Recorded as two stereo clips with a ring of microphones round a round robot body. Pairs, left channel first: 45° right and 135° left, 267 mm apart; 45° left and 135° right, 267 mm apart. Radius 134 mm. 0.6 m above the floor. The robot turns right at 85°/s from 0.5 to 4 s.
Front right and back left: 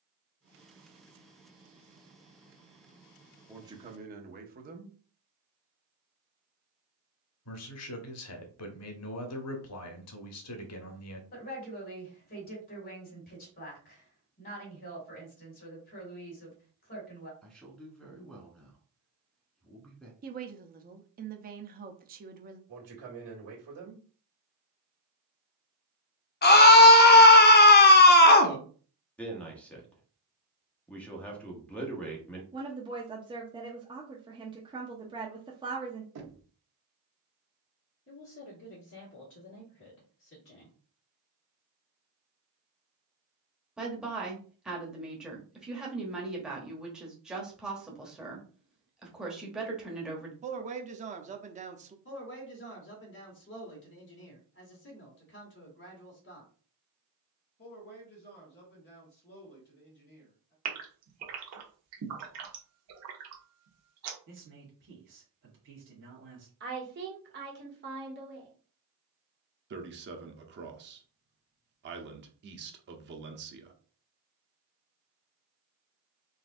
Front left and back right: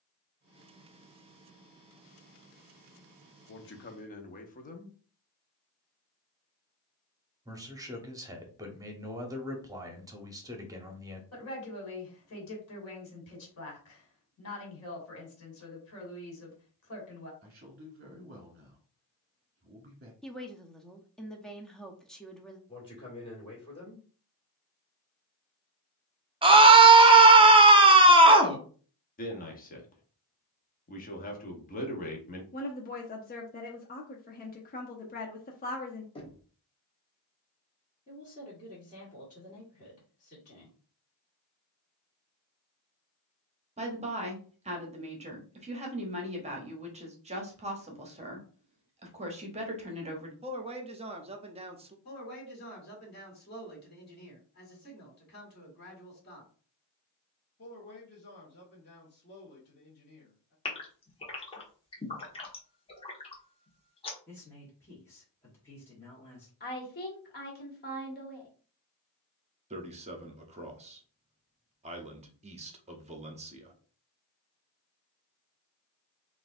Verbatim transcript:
Won't you come in and wait for them? Mercer shook his head, but made no other reply until we stood again on the edge. But regularly, they dip their wings in pitch black. Notting Hill, for instance, or the purlieus of Clerkenwell. I shall do very well now. You will be back. He waited a little, in the vain hope that she would... Re- Won't you come in and wait for them? Oh! Then I said, we shall have to obliterate many... One of the boys observed that it was awkward for him to crumble the bread with the flowers in... It will set a good example to the neighborhood, said Jane. By the by, added the Major, if you have any money about you, which is just possible, sir, of course you'd better turn it over. Fuller waved his arms up and down. Sl- Fuller waved his arms up and down slowly to the engineer as a signal to come to a gradual stop. Fuller waved his arms up and down slowly to the engineer. This made peace, but the peace did not last. I think I can find a way. thirty-seven across. Island east of Valencia.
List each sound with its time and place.
3.5 s a man speaking: 50° left, 0.8 m; by 5.0 s 90° left, 0.8 m
7.5 s a man speaking: 60° right, 1.0 m
11.3 s a woman speaking: 10° left, 2.5 m
17.4 s a man speaking: 135° right, 1.3 m
20.2 s a woman speaking: 130° left, 0.7 m
22.7 s a man speaking: 115° left, 2 m
26.4 s a scream: 75° right, 0.7 m
29.2 s a man speaking: 35° left, 1.1 m
32.5 s a woman speaking: 75° left, 0.7 m
36.1 s knocking: 115° left, 1.0 m
38.1 s a woman speaking: 10° right, 1.9 m
43.8 s a woman speaking: 140° right, 1.1 m
50.4 s a man speaking: 175° left, 0.7 m
52.0 s a man speaking: 5° right, 2.5 m
57.6 s a man speaking: straight ahead, 1.6 m
60.6 s a gasp: 115° left, 1.2 m
64.3 s a man speaking: 125° left, 1.7 m
66.6 s a woman speaking: 95° left, 1.7 m
69.7 s a man speaking: 165° left, 0.9 m